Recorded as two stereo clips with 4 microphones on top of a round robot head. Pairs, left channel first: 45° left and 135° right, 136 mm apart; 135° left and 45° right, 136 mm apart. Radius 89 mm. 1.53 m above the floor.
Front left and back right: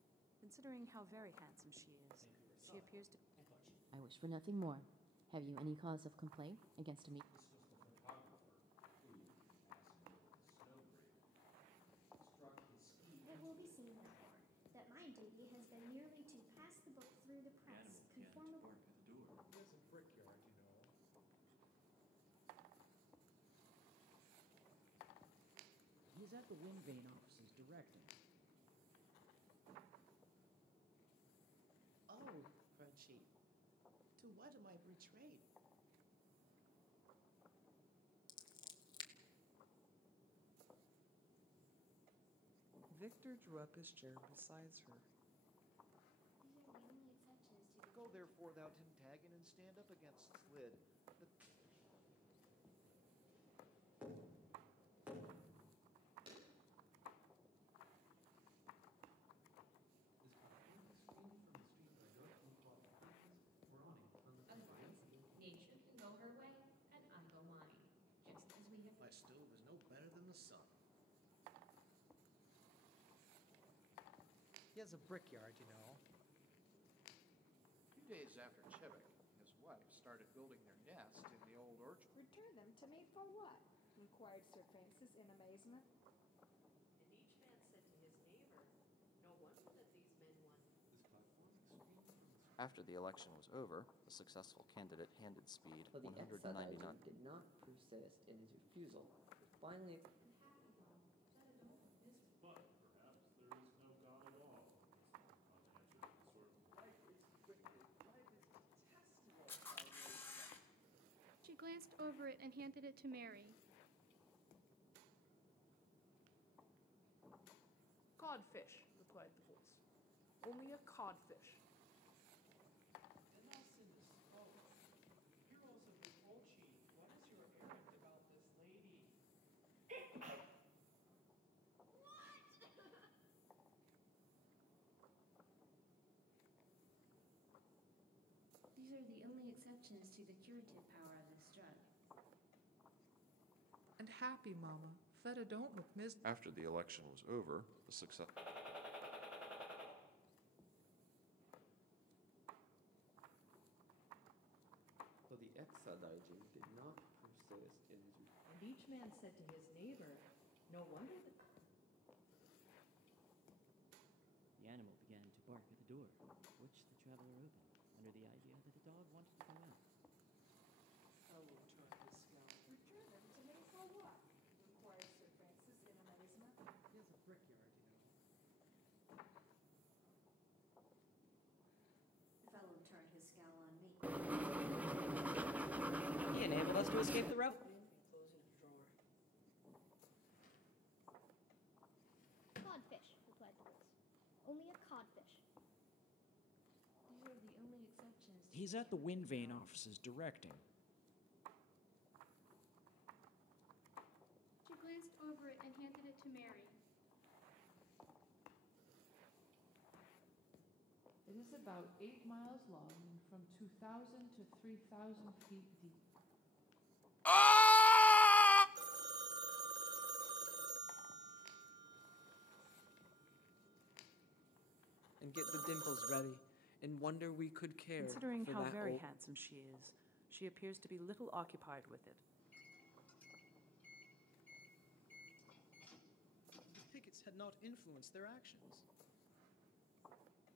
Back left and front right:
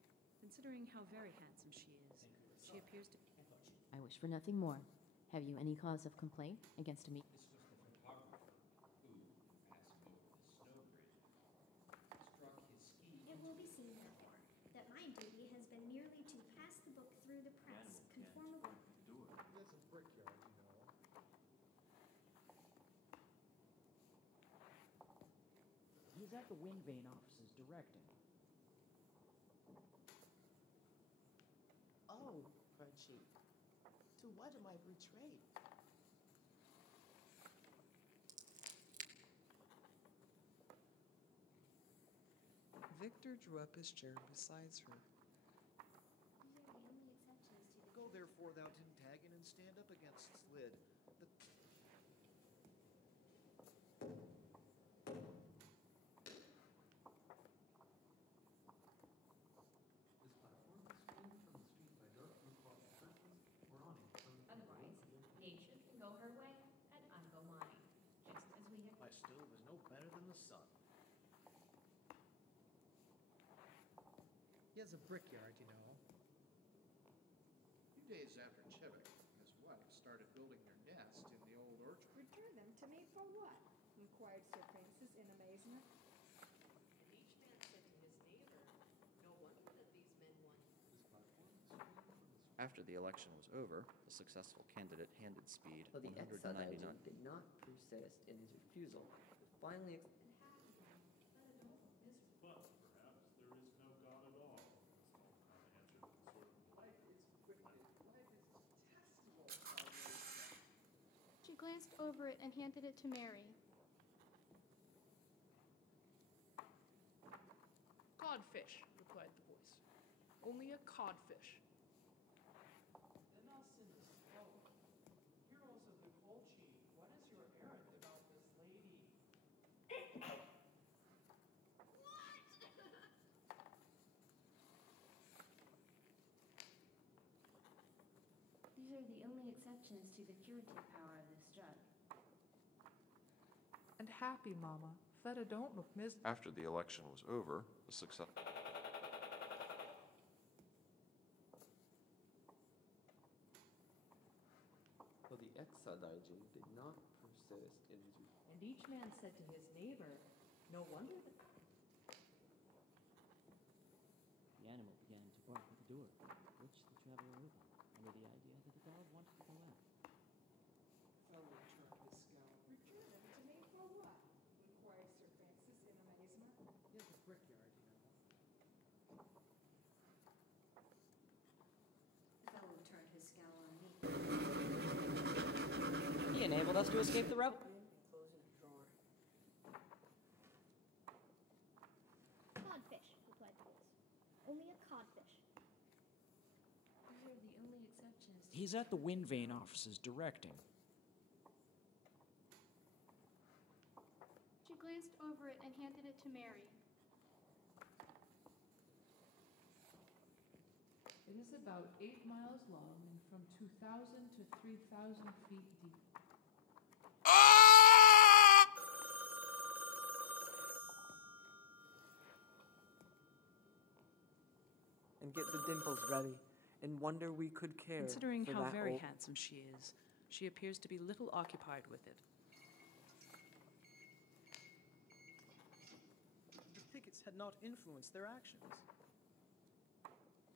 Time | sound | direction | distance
0.4 | a woman speaking | 65° right | 0.7 m
2.2 | a man speaking | 130° left | 5 m
3.9 | a woman speaking | 170° left | 0.5 m
7.3 | a man speaking | 115° left | 9.5 m
13.3 | a woman speaking | 150° left | 3 m
17.6 | a man speaking | 155° right | 3 m
19.5 | a man speaking | 15° left | 2 m
26.1 | a man speaking | 140° right | 0.8 m
32.1 | a woman speaking | 155° right | 1.3 m
38.3 | scissors | 15° right | 1.6 m
42.9 | a woman speaking | 150° left | 0.8 m
46.4 | a woman speaking | 140° left | 4.5 m
47.9 | a man speaking | 140° left | 0.9 m
51.4 | tapping | 145° left | 6.5 m
56.3 | a clap | 165° left | 9.5 m
60.2 | a man speaking | 130° right | 5 m
64.5 | a woman speaking | 120° right | 7 m
69.0 | a man speaking | 145° right | 1.7 m
74.8 | a man speaking | 45° right | 0.9 m
78.0 | a man speaking | 55° right | 2 m
82.2 | a woman speaking | 10° right | 1.1 m
87.0 | a woman speaking | 120° left | 5 m
90.9 | a man speaking | 105° right | 4 m
92.6 | a man speaking | 15° right | 0.6 m
95.9 | a man speaking | 170° left | 1.9 m
100.2 | a woman speaking | 165° left | 8.5 m
102.4 | a man speaking | 175° left | 4.5 m
106.7 | a woman speaking | 65° right | 4.5 m
109.5 | a camera shutter | 30° right | 3 m
111.4 | a woman speaking | 155° right | 0.8 m
118.2 | a woman speaking | 115° left | 1.0 m
123.3 | a woman speaking | 115° right | 10 m
129.9 | a sneeze | 175° right | 1.9 m
131.9 | laughter | 150° left | 1.9 m
138.8 | a woman speaking | 125° right | 3 m
144.0 | a woman speaking | 145° right | 0.8 m
146.2 | a man speaking | 140° right | 0.7 m
148.4 | a gunshot | 140° left | 5.5 m
155.3 | a man speaking | 170° right | 1.6 m
158.5 | a woman speaking | 90° left | 2 m
161.4 | footsteps | straight behind | 8.5 m
164.6 | a man speaking | 100° right | 0.6 m
171.2 | a woman speaking | 90° right | 5 m
172.7 | a woman speaking | 70° right | 4 m
176.9 | a man speaking | 140° right | 1.9 m
182.4 | a woman speaking | 150° left | 5.5 m
184.0 | writing | 55° right | 0.7 m
186.3 | a man speaking | 80° left | 1.0 m
187.6 | a drawer | 25° left | 1.1 m
192.6 | a woman speaking | straight ahead | 0.6 m
197.1 | a woman speaking | 140° left | 2.5 m
198.5 | a man speaking | 85° left | 0.6 m
204.7 | a woman speaking | 45° left | 2.0 m
211.3 | a woman speaking | 130° left | 1.9 m
217.2 | a scream | 125° left | 0.6 m
218.8 | a phone ringing | 115° right | 0.6 m
225.2 | a man speaking | 30° left | 0.6 m
228.0 | a woman speaking | 150° left | 0.6 m
232.4 | a microwave | 35° right | 3.5 m
236.7 | a man speaking | 60° left | 0.7 m